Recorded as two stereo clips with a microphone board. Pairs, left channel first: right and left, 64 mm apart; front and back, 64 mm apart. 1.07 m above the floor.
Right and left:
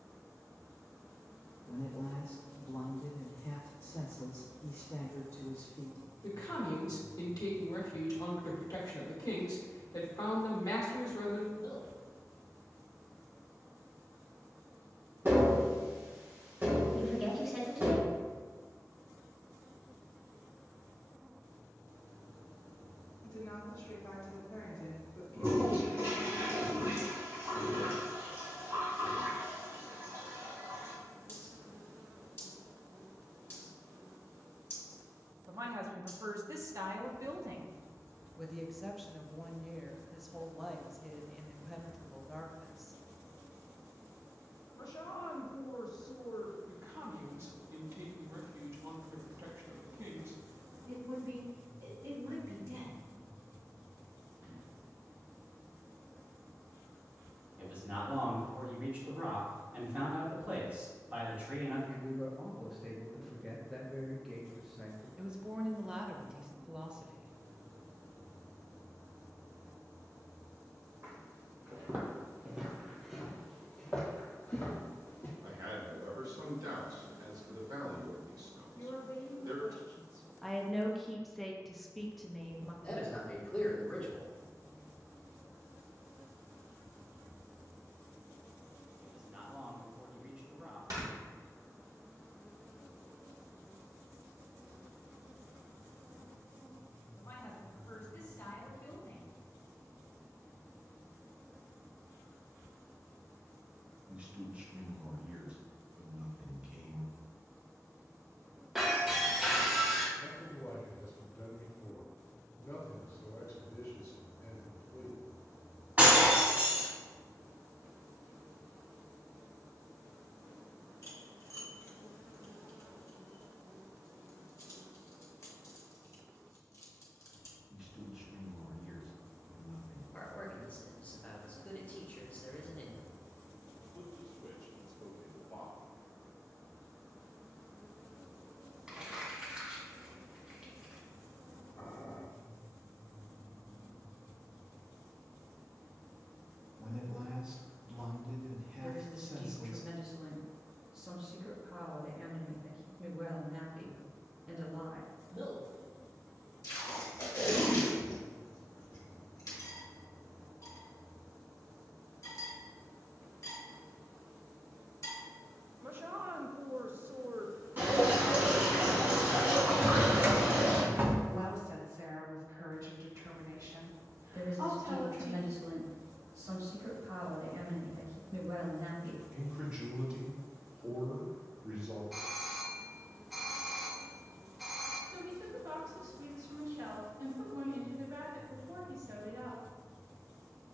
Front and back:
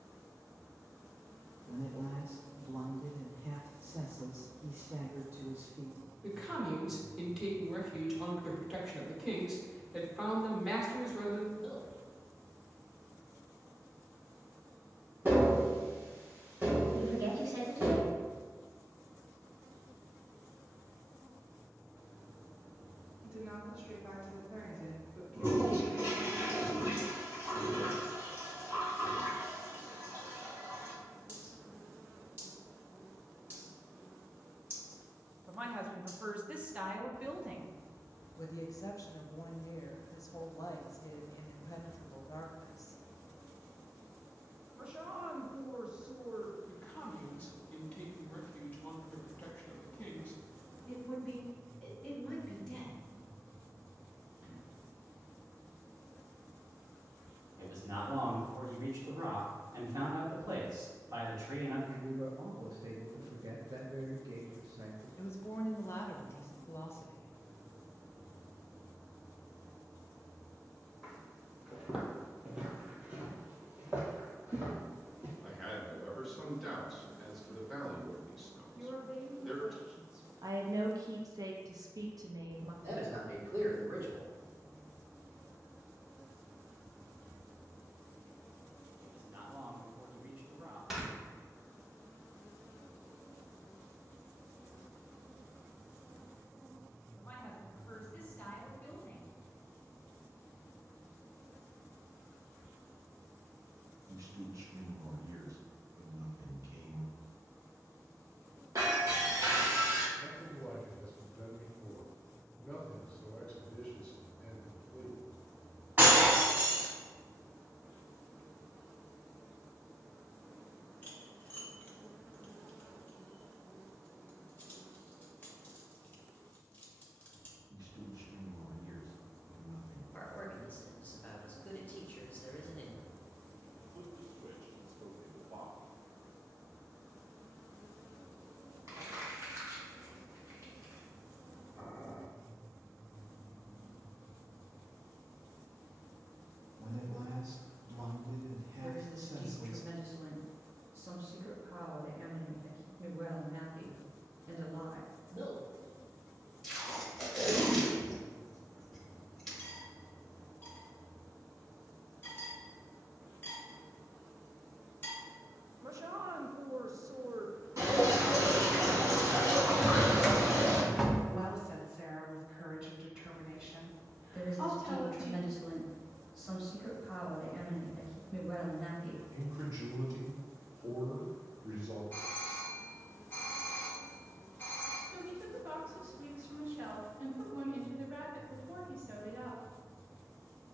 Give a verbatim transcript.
When at last, blinded and half senseless, he staggered to his feet. The communes, in taking refuge under the protection of the kings, had found them masters rather than... Ugh. You forget you said such a... He did not go straight back to the Clarendon, but... But my husband prefers this style of building. With the exception of one year, his whole life is hidden in impenetrable darkness. Rashan for sword. The communes, in taking refuge under the protection of the kings... It would be... It, it might be dead. It was not long before he reached the rock and found out the place by the tree and... And we were almost able to forget that very gate was sacred. It was born in the ladder with decent philosophy. I had, however, some doubts as to the value of these stones. You're evading my questions. I have no keepsake to speak to me. That is not made clear in the ritual. It was not long before he reached the rock. My husband prefers this style of building. We stood screaming our ears, but nothing came. Nothing like it has been done before. Nothing so expeditious and complete. We stood straining our ears, but nothing. Our organist is about as good a teacher as there is in England. Flip the switch and spoke in the box. When at last, blinded and half there is this senseless, deep, tremendous wind, some secret power they animate that keeps me well and happy and alive. Milk. Rashan for sword. Well, said Sarah with courage and determination. There is this deep, tremendous wind, some secret power they emanate that keeps me well and happy. Incredulity, horror, resolve. So he took a box of sweets from a shelf and put one into the rabbit before he sewed it up.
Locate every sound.
1.7 s a man speaking: 135° right, 1.2 m
6.2 s a man speaking: 95° right, 1.2 m
11.6 s a man speaking: 90° right, 0.8 m
15.2 s tapping: 130° left, 1.2 m
16.9 s a woman speaking: 175° left, 1.3 m
23.2 s a woman speaking: 105° right, 1.2 m
25.3 s a toilet flushing: 125° left, 1.9 m
31.3 s a dropped coin: 130° right, 1.5 m
35.5 s a woman speaking: 115° left, 0.6 m
38.4 s a woman speaking: straight ahead, 0.5 m
44.8 s a woman speaking: 105° right, 0.8 m
46.7 s a man speaking: 65° left, 1.0 m
50.9 s a woman speaking: 85° left, 1.5 m
54.4 s an explosion: 115° left, 1.3 m
57.6 s a man speaking: 155° left, 1.4 m
61.9 s a man speaking: 175° left, 0.6 m
65.2 s a woman speaking: 20° left, 0.5 m
71.0 s footsteps: 95° left, 1.5 m; by 75.3 s 125° right, 1.7 m
75.4 s a man speaking: 90° left, 1.0 m
78.7 s a woman speaking: 100° right, 1.1 m
80.4 s a woman speaking: straight behind, 0.6 m
82.8 s a man speaking: 160° right, 1.4 m
89.0 s a man speaking: 150° left, 0.6 m
90.9 s snoring: 100° left, 1.0 m
97.2 s a woman speaking: 60° right, 1.2 m
104.1 s a man speaking: 160° left, 0.9 m
108.8 s breaking glass: 170° left, 1.3 m
110.2 s a man speaking: 75° right, 1.5 m
116.0 s breaking glass: 140° left, 1.2 m
121.0 s cutlery clinking: 60° right, 0.8 m
127.7 s a man speaking: 170° left, 1.6 m
130.1 s a man speaking: 45° right, 0.7 m
133.8 s a man speaking: 165° right, 0.9 m
138.9 s crumpling: 160° left, 1.5 m
141.8 s boiling: 100° right, 1.1 m
146.8 s a man speaking: 165° left, 1.0 m
148.8 s a woman speaking: 160° left, 0.8 m
155.3 s a man speaking: 135° left, 1.0 m
156.6 s tape being pulled: 85° right, 1.3 m
159.6 s cutlery clinking: 55° right, 0.7 m
165.8 s a woman speaking: 145° left, 0.5 m
167.8 s dripping: 145° left, 1.3 m
169.8 s a drawer: 95° left, 0.5 m
171.3 s a woman speaking: 105° left, 1.7 m
174.3 s a woman speaking: 95° left, 1.9 m
179.3 s a man speaking: 155° left, 1.4 m
182.1 s a doorbell: 5° left, 0.6 m
185.1 s a woman speaking: 125° left, 1.1 m